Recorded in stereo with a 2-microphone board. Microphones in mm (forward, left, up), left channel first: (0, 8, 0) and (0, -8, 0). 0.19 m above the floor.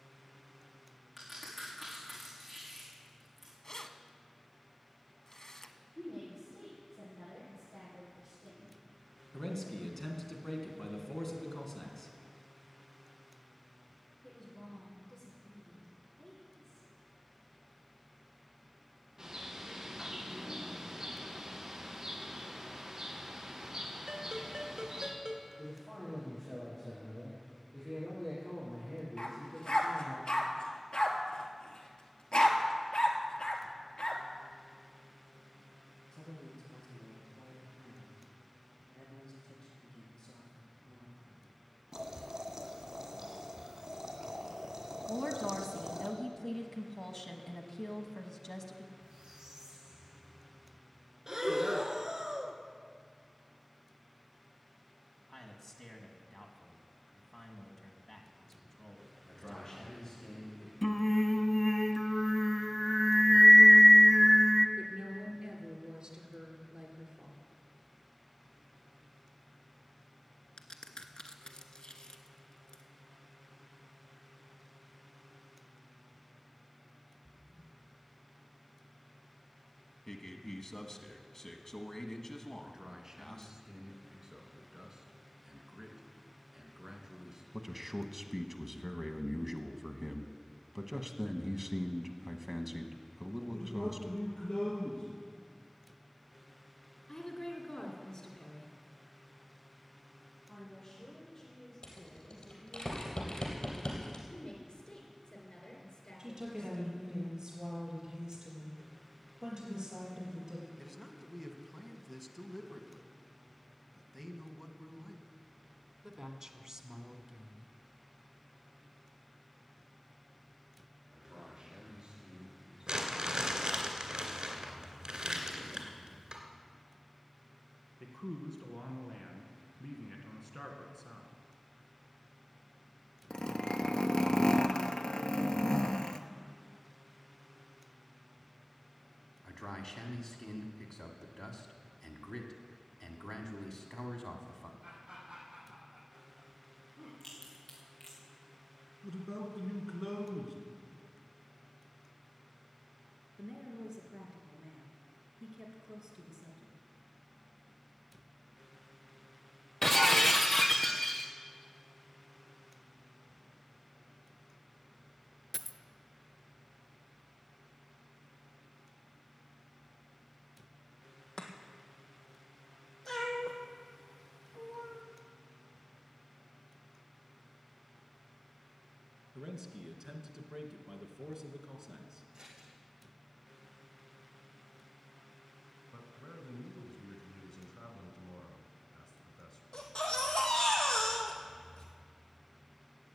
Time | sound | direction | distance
1.2 | a crack | 5° left (ahead or behind) | 6.5 m
3.6 | keys jangling | 35° left (ahead or behind) | 0.9 m
6.0 | a woman speaking | centre (ahead or behind) | 6 m
9.3 | a man speaking | 20° left (ahead or behind) | 2 m
14.2 | a woman speaking | 40° left (ahead or behind) | 6 m
19.2 | a bird | 30° right (ahead or behind) | 6.5 m
24.1 | a ringtone | 50° right (ahead or behind) | 1.8 m
25.6 | a man speaking | 20° left (ahead or behind) | 5.5 m
29.2 | a dog barking | 70° left (ahead or behind) | 1.7 m
36.1 | a man speaking | 50° left (ahead or behind) | 6 m
41.9 | boiling | 40° right (ahead or behind) | 2.0 m
45.1 | a woman speaking | 20° left (ahead or behind) | 1.2 m
49.0 | a squeak | 75° right (ahead or behind) | 5.5 m
51.3 | breathing | 25° right (ahead or behind) | 1.4 m
55.3 | a man speaking | 25° left (ahead or behind) | 1.8 m
59.2 | a man speaking | 40° left (ahead or behind) | 5.5 m
60.8 | singing | 10° left (ahead or behind) | 0.9 m
64.8 | a woman speaking | 60° right (ahead or behind) | 3 m
70.6 | a crack | 65° left (ahead or behind) | 1.1 m
77.2 | a splash | 25° left (ahead or behind) | 1.6 m
80.1 | a man speaking | 30° left (ahead or behind) | 1.3 m
82.6 | a man speaking | 25° right (ahead or behind) | 2.5 m
87.5 | a man speaking | 10° right (ahead or behind) | 1.1 m
93.5 | a man speaking | 65° left (ahead or behind) | 3 m
97.1 | a woman speaking | 50° left (ahead or behind) | 2 m
100.5 | a woman speaking | 45° left (ahead or behind) | 5.5 m
101.8 | a rattle | 65° left (ahead or behind) | 3 m
104.3 | a woman speaking | 60° left (ahead or behind) | 3.5 m
106.2 | a woman speaking | 40° right (ahead or behind) | 5.5 m
110.8 | a man speaking | 5° left (ahead or behind) | 1.2 m
116.0 | a woman speaking | 35° right (ahead or behind) | 1.3 m
121.1 | a man speaking | 50° right (ahead or behind) | 5.5 m
122.9 | crumpling | 60° right (ahead or behind) | 2 m
128.0 | a man speaking | 15° left (ahead or behind) | 1.7 m
133.3 | a zipper | 60° left (ahead or behind) | 0.8 m
139.4 | a man speaking | 25° left (ahead or behind) | 1.6 m
144.8 | laughter | 40° right (ahead or behind) | 6.5 m
147.2 | a crack | 45° left (ahead or behind) | 3.5 m
149.0 | a man speaking | centre (ahead or behind) | 2.0 m
153.4 | a woman speaking | 30° right (ahead or behind) | 2.5 m
159.8 | breaking glass | 40° left (ahead or behind) | 1.3 m
165.5 | a dropped coin | 10° right (ahead or behind) | 0.7 m
171.4 | chopping | 65° left (ahead or behind) | 1.7 m
173.1 | a cat meowing | 35° left (ahead or behind) | 2 m
179.3 | a man speaking | 25° right (ahead or behind) | 1.8 m
182.3 | scissors | 35° right (ahead or behind) | 4.5 m
185.9 | a man speaking | 20° left (ahead or behind) | 1.4 m
189.7 | a baby crying | 75° left (ahead or behind) | 2 m